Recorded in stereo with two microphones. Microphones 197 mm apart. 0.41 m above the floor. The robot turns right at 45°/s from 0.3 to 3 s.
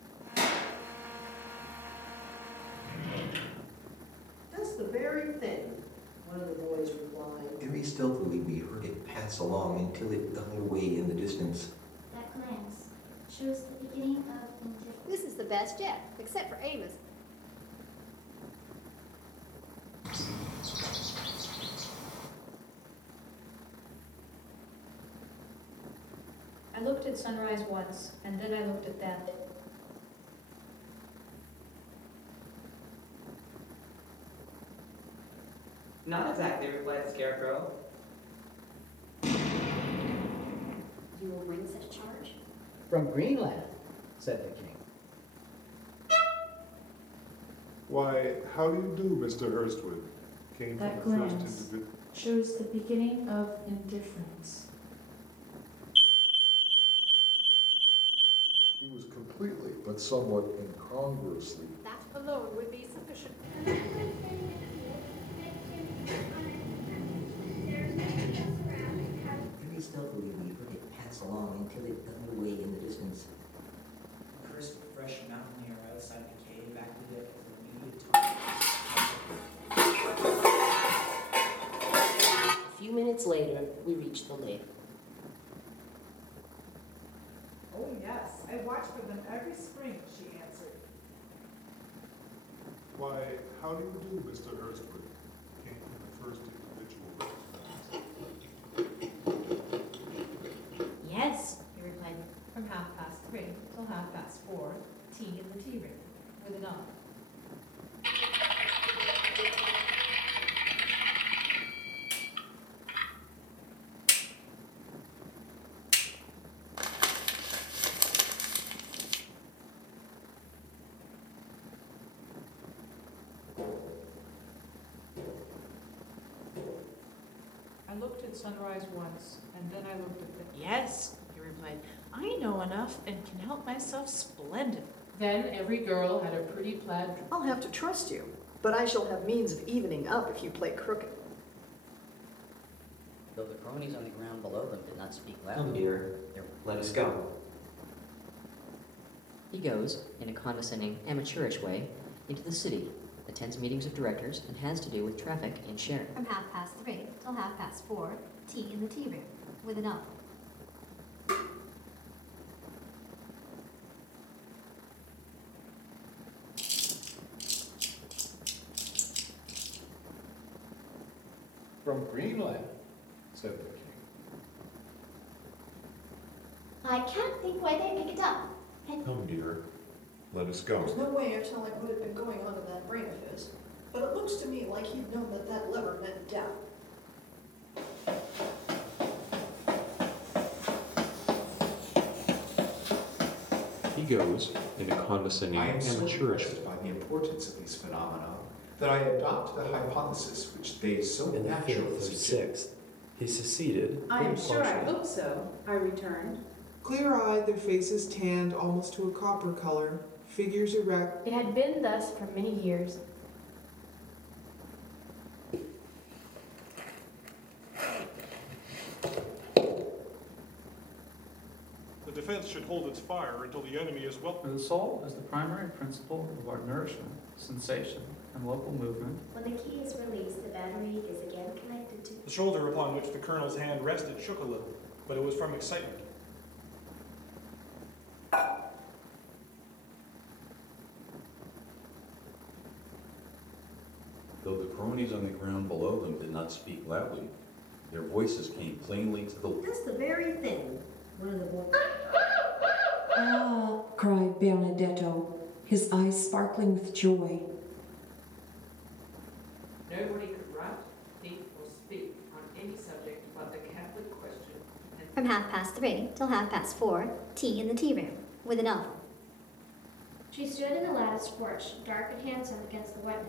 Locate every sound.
0.4 s a gunshot: 55° right (ahead or behind), 2 m; by 0.7 s 60° right (ahead or behind), 2 m
2.8 s a drawer: 30° left (ahead or behind), 3 m; by 3.6 s 40° left (ahead or behind), 3 m
4.5 s a woman speaking: centre (ahead or behind), 3.5 m
7.6 s a man speaking: 5° right (ahead or behind), 4.5 m
12.1 s a woman speaking: 40° right (ahead or behind), 4.5 m
15.1 s a woman speaking: 20° right (ahead or behind), 0.8 m
20.0 s a bird: 5° right (ahead or behind), 2.0 m
26.7 s a woman speaking: 40° right (ahead or behind), 1.8 m
29.3 s a cowbell: 35° left (ahead or behind), 1.1 m
36.0 s a man speaking: 30° right (ahead or behind), 4 m
39.2 s an explosion: 40° left (ahead or behind), 0.6 m
41.1 s a woman speaking: 35° left (ahead or behind), 4 m
42.9 s a man speaking: 20° left (ahead or behind), 1.2 m
46.1 s a violin: 30° right (ahead or behind), 3.5 m
47.9 s a man speaking: 20° left (ahead or behind), 1.0 m
50.8 s a woman speaking: 10° right (ahead or behind), 1.9 m
56.0 s a fire alarm: 30° left (ahead or behind), 2.5 m
58.8 s a man speaking: 15° right (ahead or behind), 1.6 m
61.8 s a woman speaking: 10° right (ahead or behind), 1.0 m
63.4 s a child speaking: 50° right (ahead or behind), 1.3 m
69.6 s a man speaking: 20° right (ahead or behind), 3.5 m
74.3 s a man speaking: 65° left (ahead or behind), 4.5 m
78.1 s dishes clattering: 10° left (ahead or behind), 0.6 m
82.7 s a woman speaking: 25° left (ahead or behind), 1.1 m
87.7 s a woman speaking: 10° left (ahead or behind), 3 m
92.9 s a man speaking: 20° right (ahead or behind), 1.5 m
97.2 s chewing: 20° right (ahead or behind), 1.2 m
101.0 s a woman speaking: 40° left (ahead or behind), 1.2 m
102.5 s a woman speaking: 10° left (ahead or behind), 2.5 m
108.0 s typing on a keyboard: 45° right (ahead or behind), 0.5 m
112.1 s a clap: 70° left (ahead or behind), 3.5 m
116.8 s crumpling: 20° right (ahead or behind), 0.6 m
123.6 s tapping: 50° left (ahead or behind), 1.9 m
127.9 s a woman speaking: 45° left (ahead or behind), 2.5 m
130.5 s a woman speaking: 5° right (ahead or behind), 1.0 m
135.1 s a woman speaking: 10° left (ahead or behind), 2.5 m
137.3 s a woman speaking: 5° left (ahead or behind), 1.0 m
143.4 s a man speaking: 20° left (ahead or behind), 1.5 m
145.5 s a man speaking: 30° right (ahead or behind), 3 m
149.5 s a man speaking: 20° left (ahead or behind), 1.0 m
156.2 s a woman speaking: 10° right (ahead or behind), 1.2 m
161.3 s tapping: 80° left, 3 m
166.6 s chewing: 40° right (ahead or behind), 1.4 m
171.8 s a man speaking: 50° left (ahead or behind), 1.8 m
176.8 s a woman speaking: 30° left (ahead or behind), 1.5 m
179.1 s a man speaking: 50° right (ahead or behind), 1.2 m
180.8 s a woman speaking: 35° right (ahead or behind), 3 m
187.8 s running footsteps: 30° right (ahead or behind), 4.5 m; by 195.0 s 55° left (ahead or behind), 3 m
194.0 s a man speaking: 25° right (ahead or behind), 0.8 m
195.6 s a man speaking: 55° left (ahead or behind), 3 m
201.3 s a man speaking: 40° right (ahead or behind), 1.1 m
204.1 s a woman speaking: 65° left (ahead or behind), 4 m
206.8 s a woman speaking: 35° right (ahead or behind), 1.4 m
211.2 s a woman speaking: 15° left (ahead or behind), 2.0 m
215.5 s a zipper: 45° right (ahead or behind), 0.9 m
222.1 s a man speaking: 5° right (ahead or behind), 0.9 m
224.4 s a man speaking: 10° right (ahead or behind), 1.6 m
229.3 s a woman speaking: 75° left (ahead or behind), 4.5 m
232.2 s a man speaking: 60° left (ahead or behind), 2.0 m
238.3 s dishes clattering: 50° left (ahead or behind), 4 m
244.4 s a man speaking: 20° left (ahead or behind), 1.8 m
249.6 s a woman speaking: 70° left (ahead or behind), 3.5 m
251.7 s a scream: 60° left (ahead or behind), 4 m
253.2 s a woman speaking: 70° left (ahead or behind), 1.8 m
259.8 s a woman speaking: 20° left (ahead or behind), 4 m
265.2 s a woman speaking: centre (ahead or behind), 1.1 m
270.3 s a woman speaking: 50° right (ahead or behind), 3.5 m